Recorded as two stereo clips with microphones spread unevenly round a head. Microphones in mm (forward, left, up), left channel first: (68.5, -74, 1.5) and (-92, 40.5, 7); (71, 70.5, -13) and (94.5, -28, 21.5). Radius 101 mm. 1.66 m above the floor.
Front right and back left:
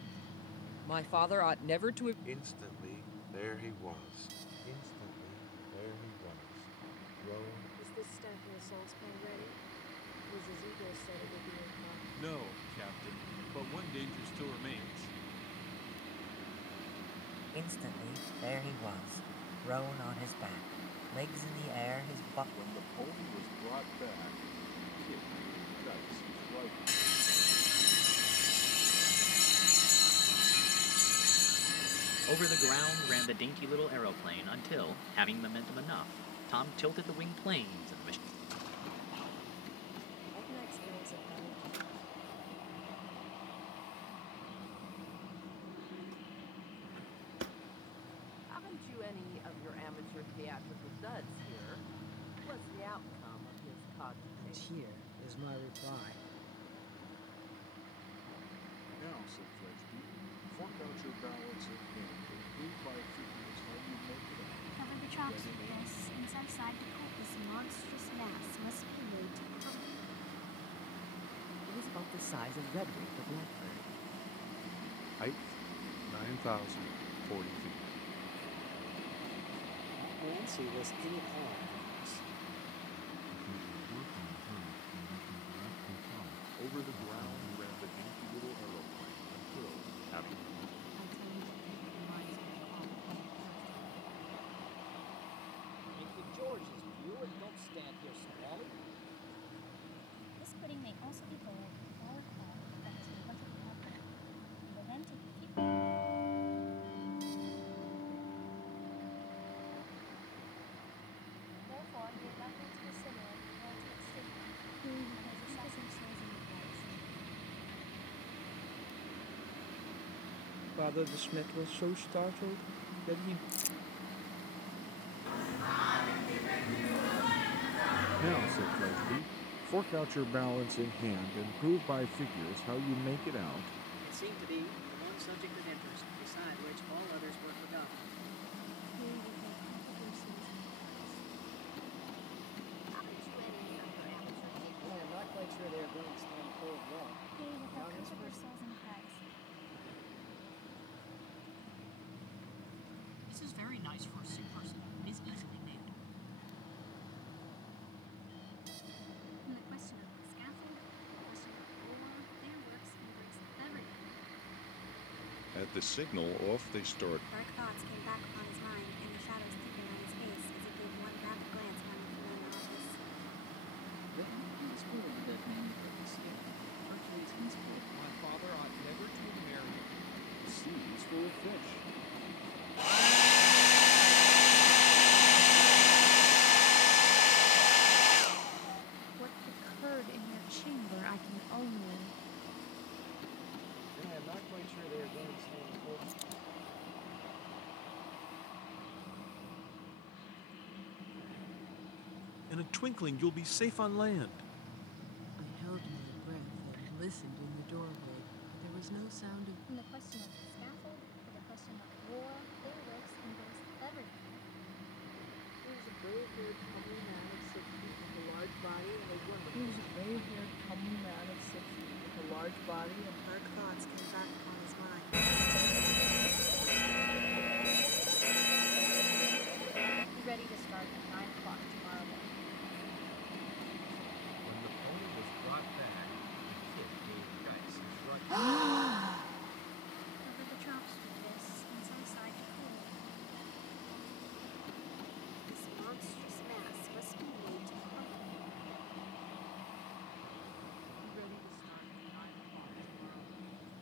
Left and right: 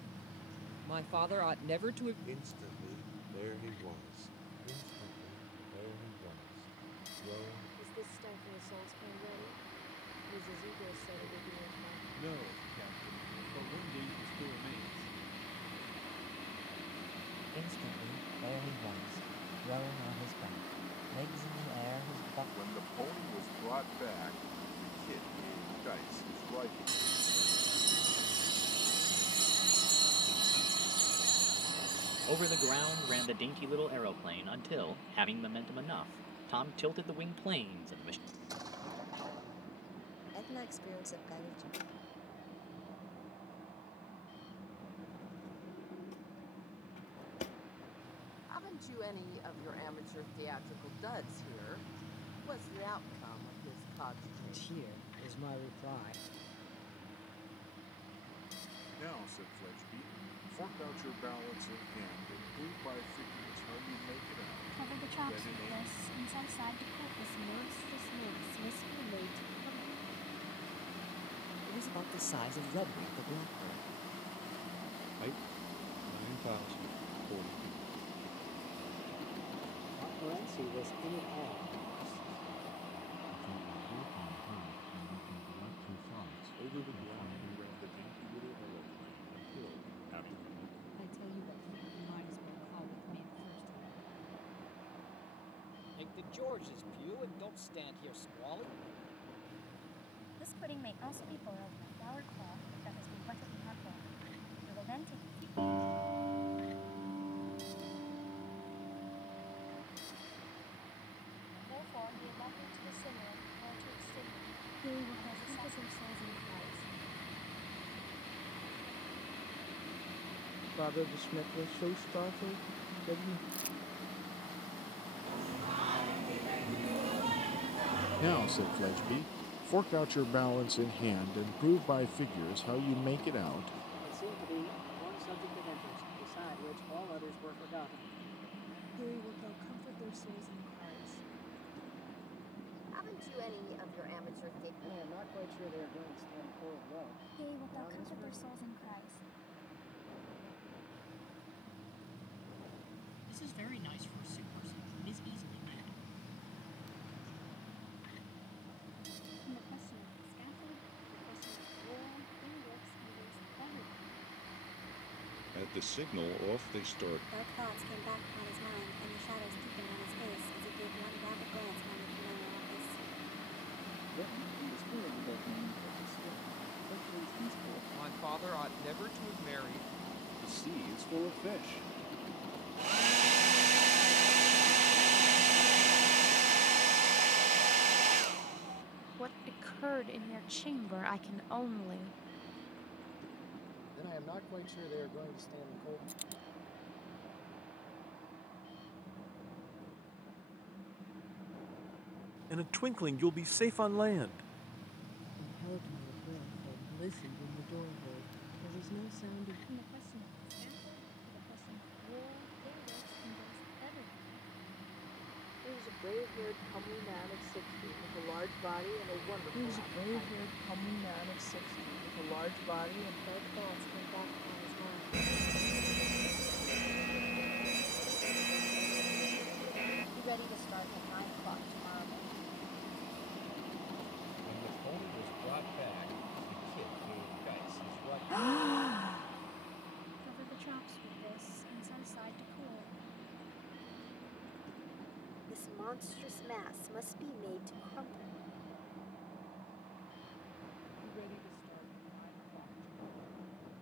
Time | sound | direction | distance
0.8 | a woman speaking | 90° right | ?
2.2 | a man speaking | 120° right | ?
4.6 | a man speaking | 90° right | ?
7.8 | a woman speaking | 85° right | ?
12.2 | a man speaking | 125° right | ?
17.5 | a man speaking | 135° right | ?
22.6 | a man speaking | 35° left | ?
26.9 | a bell | 75° right | ?
32.3 | a man speaking | 65° right | ?
38.3 | an explosion | 20° right | ?
40.3 | a woman speaking | 45° left | ?
41.7 | a drawer | 115° left | ?
48.5 | a woman speaking | 45° left | ?
54.4 | a man speaking | 100° left | ?
59.0 | a man speaking | 35° left | ?
64.8 | a woman speaking | 35° right | ?
67.2 | a woman speaking | 135° left | ?
71.7 | a man speaking | 65° left | ?
75.2 | a man speaking | 110° right | ?
80.0 | a man speaking | 165° right | ?
83.3 | a man speaking | 70° left | ?
86.6 | a man speaking | 105° right | ?
91.0 | a woman speaking | 120° left | ?
96.0 | a man speaking | 75° left | ?
100.4 | a woman speaking | 30° left | ?
105.6 | a piano | 80° right | ?
111.7 | a woman speaking | 65° left | ?
114.8 | a woman speaking | 25° left | ?
120.8 | a woman speaking | 175° left | ?
123.5 | crumpling | 110° right | ?
125.3 | singing | 70° right | ?
128.2 | a man speaking | 65° left | ?
134.0 | a man speaking | straight behind | ?
139.0 | a woman speaking | 25° right | ?
142.9 | a woman speaking | 20° right | ?
144.8 | a man speaking | 145° right | ?
147.4 | a woman speaking | 55° left | ?
153.3 | a man speaking | 130° left | ?
159.5 | a woman speaking | 165° left | ?
165.6 | a man speaking | 85° right | ?
167.3 | a woman speaking | 50° right | ?
174.1 | a man speaking | 155° left | ?
177.9 | a woman speaking | 5° left | ?
180.4 | a man speaking | straight ahead | ?
182.8 | a hair dryer | 90° right | ?
189.2 | a woman speaking | 5° left | ?
193.9 | a man speaking | 50° left | ?
196.1 | a dropped coin | 20° right | ?
202.5 | a man speaking | 10° right | ?
205.4 | a woman speaking | 155° left | ?
209.7 | a woman speaking | 105° right | ?
215.6 | a woman speaking | 5° left | ?
219.5 | a woman speaking | 45° left | ?
223.2 | a woman speaking | 175° left | ?
225.1 | a fire alarm | 115° right | ?
230.2 | a woman speaking | 55° left | ?
234.4 | a man speaking | 115° left | ?
238.3 | a gasp | 170° right | ?
240.2 | a woman speaking | 65° right | ?
245.5 | a woman speaking | 5° right | ?
251.0 | a woman speaking | 155° left | ?